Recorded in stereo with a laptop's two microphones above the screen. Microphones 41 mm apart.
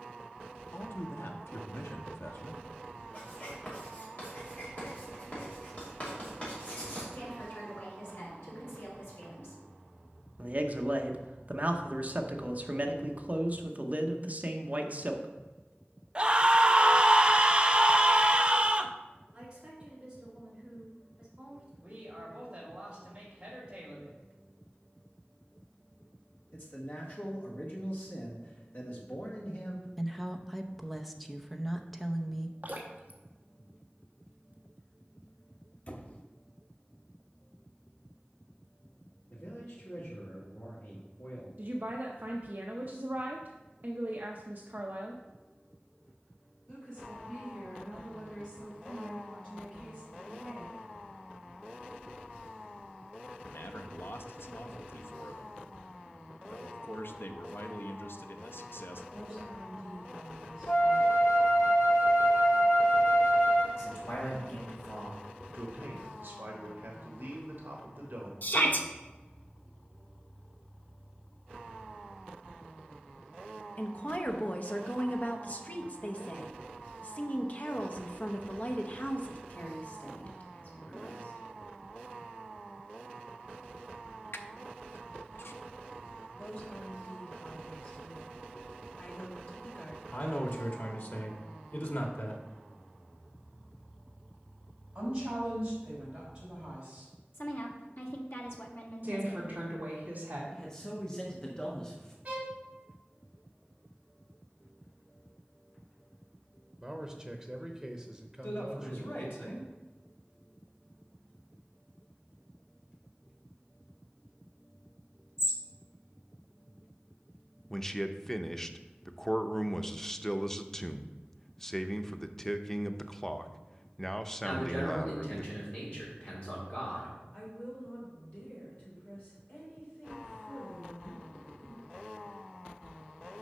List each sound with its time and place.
0.7 s a man speaking: 75° left (ahead or behind), 1.2 m
3.1 s writing: 40° left (ahead or behind), 2.5 m
7.1 s a woman speaking: 70° left (ahead or behind), 3.5 m
10.4 s a man speaking: 40° right (ahead or behind), 0.7 m
16.1 s a scream: 25° right (ahead or behind), 0.5 m
19.3 s a woman speaking: 20° right (ahead or behind), 2.5 m
21.8 s a man speaking: 20° right (ahead or behind), 3.5 m
26.5 s a man speaking: 55° left (ahead or behind), 1.7 m
30.0 s a woman speaking: centre (ahead or behind), 0.6 m
32.6 s dripping: 50° right (ahead or behind), 0.9 m
35.9 s a squeak: 35° left (ahead or behind), 0.8 m
39.3 s a man speaking: 75° left (ahead or behind), 1.8 m
41.6 s a woman speaking: 50° right (ahead or behind), 0.6 m
46.7 s a woman speaking: 20° left (ahead or behind), 3.5 m
53.5 s a man speaking: 70° left (ahead or behind), 0.7 m
59.1 s a woman speaking: 5° left (ahead or behind), 4 m
60.7 s a flute: 65° left (ahead or behind), 2 m
63.7 s a man speaking: 70° left (ahead or behind), 3.5 m
65.5 s a man speaking: 55° right (ahead or behind), 1.1 m
68.4 s a shout: 45° left (ahead or behind), 1.1 m
73.8 s a woman speaking: 40° left (ahead or behind), 0.8 m
79.5 s a woman speaking: 55° left (ahead or behind), 2.5 m
84.3 s a squeak: 75° left (ahead or behind), 0.5 m
86.4 s a woman speaking: 45° left (ahead or behind), 1.1 m
90.1 s a man speaking: 60° left (ahead or behind), 1.6 m
95.0 s a woman speaking: 25° right (ahead or behind), 4 m
97.3 s a woman speaking: 75° left (ahead or behind), 1.5 m
99.0 s a woman speaking: 45° right (ahead or behind), 2 m
100.5 s a man speaking: 20° left (ahead or behind), 0.9 m
102.2 s a violin: 40° right (ahead or behind), 2.0 m
106.8 s a man speaking: 10° right (ahead or behind), 0.7 m
108.4 s a man speaking: 70° left (ahead or behind), 1.9 m
115.4 s a bird: 65° left (ahead or behind), 1.0 m
117.7 s a man speaking: 15° left (ahead or behind), 0.6 m
124.4 s a man speaking: 30° left (ahead or behind), 2.5 m
127.3 s a woman speaking: 45° left (ahead or behind), 3.5 m